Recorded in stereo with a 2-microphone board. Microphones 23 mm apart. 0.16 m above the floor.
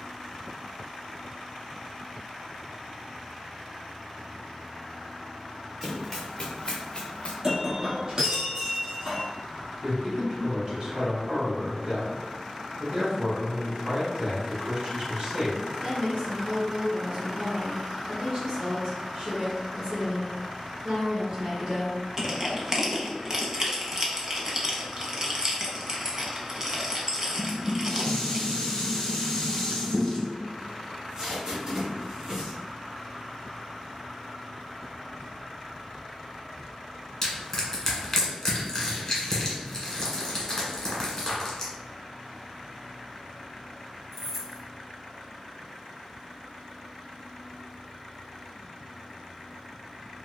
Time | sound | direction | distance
5.8 | running footsteps | centre (ahead or behind) | 1.3 m
7.4 | breaking glass | 35° right (ahead or behind) | 1.3 m
9.8 | a man speaking | 35° right (ahead or behind) | 1.5 m
15.8 | a woman speaking | 35° right (ahead or behind) | 1.8 m
22.2 | crushing | 20° right (ahead or behind) | 0.7 m
27.4 | dishes clattering | 30° left (ahead or behind) | 1.0 m
30.9 | tape being pulled | 30° right (ahead or behind) | 1.9 m
37.2 | crushing | 15° left (ahead or behind) | 1.1 m
44.1 | keys jangling | centre (ahead or behind) | 0.9 m